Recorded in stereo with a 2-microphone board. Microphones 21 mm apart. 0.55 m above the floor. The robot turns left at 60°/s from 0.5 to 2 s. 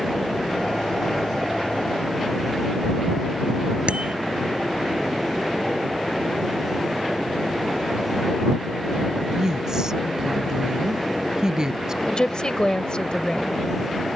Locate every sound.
3.9 s a bicycle bell: 85° right
9.3 s a woman speaking: 40° right (ahead or behind)
12.1 s a woman speaking: 40° left (ahead or behind)